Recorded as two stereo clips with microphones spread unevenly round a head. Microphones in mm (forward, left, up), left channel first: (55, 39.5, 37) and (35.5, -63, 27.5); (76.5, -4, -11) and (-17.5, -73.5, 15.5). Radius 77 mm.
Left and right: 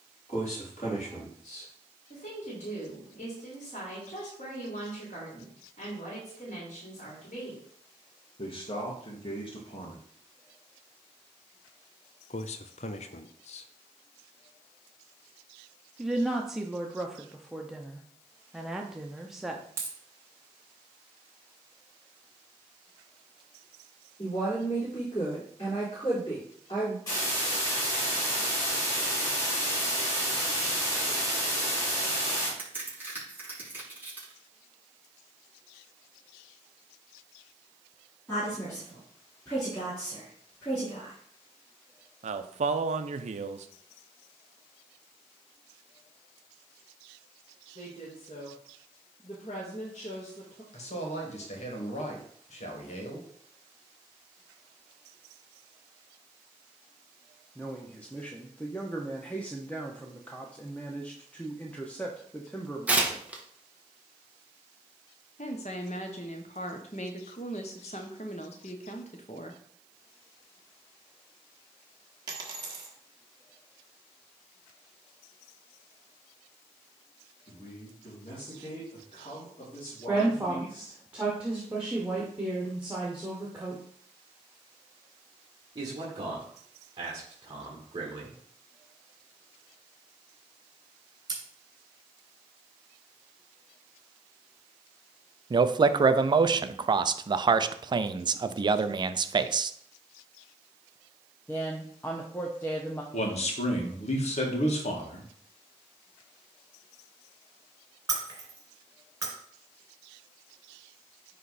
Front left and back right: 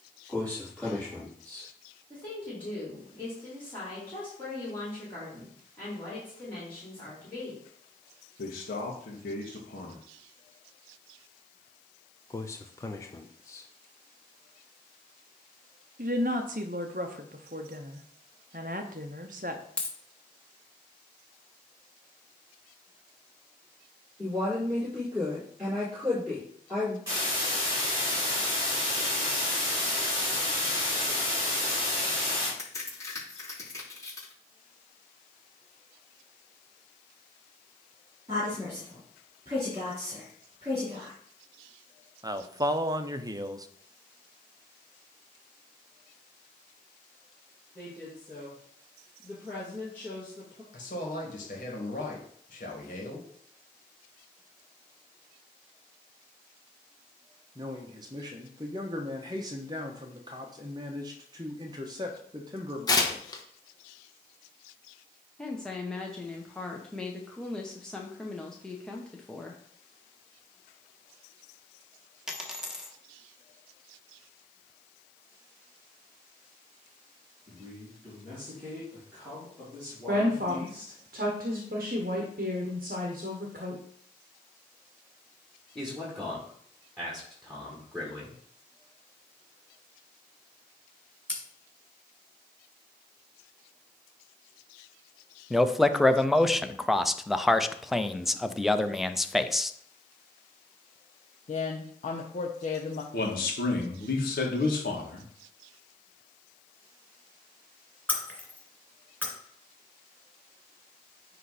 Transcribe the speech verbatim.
course of punishments. The thing to do is to decide just where you want your garden and what its dimensions are to be. They stopped and gazed upon it. Course of punishments. You did not see Lord Rufford before dinner, and at dinner sat. He wanted me to be good, and I could be. I... God is merciful. Pray to God, sir. Pray to God. I'll follow on your heels. They did so. The president chose the... I saw a light just ahead on the right. Shall we hail? Knowing his mission, the younger man hastened down from the copse and managed to intercept the timber merchant. Hence, I imagine, in part, may the coolness of some criminals be accounted for. We domesticate the cub of this wild beast. Tucked his bushy white beard inside his overcoat. Is what gone? Asked Tom grimly. No flicker of emotion crossed the harsh planes of the other man's face. Then, on the fourth day of the month... One spring, Leaf said to his father,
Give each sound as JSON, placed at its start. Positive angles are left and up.
{"t": 0.3, "sound": "a man speaking", "azimuth_deg": 120, "distance_m": 3.0}
{"t": 2.1, "sound": "a woman speaking", "azimuth_deg": 115, "distance_m": 3.5}
{"t": 8.4, "sound": "a man speaking", "azimuth_deg": 40, "distance_m": 1.4}
{"t": 12.3, "sound": "a man speaking", "azimuth_deg": 105, "distance_m": 0.6}
{"t": 16.0, "sound": "a woman speaking", "azimuth_deg": 170, "distance_m": 0.7}
{"t": 19.8, "sound": "a dropped coin", "azimuth_deg": -65, "distance_m": 1.0}
{"t": 24.2, "sound": "a woman speaking", "azimuth_deg": 125, "distance_m": 4.5}
{"t": 27.1, "sound": "a hiss", "azimuth_deg": 145, "distance_m": 5.0}
{"t": 32.6, "sound": "a crack", "azimuth_deg": -30, "distance_m": 3.5}
{"t": 38.3, "sound": "a woman speaking", "azimuth_deg": 150, "distance_m": 4.0}
{"t": 42.2, "sound": "a man speaking", "azimuth_deg": -90, "distance_m": 0.7}
{"t": 47.8, "sound": "a woman speaking", "azimuth_deg": 120, "distance_m": 1.7}
{"t": 50.7, "sound": "a man speaking", "azimuth_deg": 70, "distance_m": 1.9}
{"t": 57.5, "sound": "a man speaking", "azimuth_deg": 160, "distance_m": 0.9}
{"t": 62.9, "sound": "tearing paper", "azimuth_deg": -25, "distance_m": 1.4}
{"t": 65.4, "sound": "a woman speaking", "azimuth_deg": 125, "distance_m": 0.9}
{"t": 72.3, "sound": "a dropped coin", "azimuth_deg": -95, "distance_m": 1.1}
{"t": 77.5, "sound": "a man speaking", "azimuth_deg": 130, "distance_m": 3.0}
{"t": 80.1, "sound": "a woman speaking", "azimuth_deg": 175, "distance_m": 1.0}
{"t": 85.8, "sound": "a man speaking", "azimuth_deg": -50, "distance_m": 1.8}
{"t": 91.3, "sound": "scissors", "azimuth_deg": -50, "distance_m": 2.5}
{"t": 95.5, "sound": "a man speaking", "azimuth_deg": -55, "distance_m": 0.6}
{"t": 101.5, "sound": "a woman speaking", "azimuth_deg": 10, "distance_m": 0.9}
{"t": 103.1, "sound": "a man speaking", "azimuth_deg": 65, "distance_m": 1.6}
{"t": 108.1, "sound": "breaking glass", "azimuth_deg": -50, "distance_m": 3.0}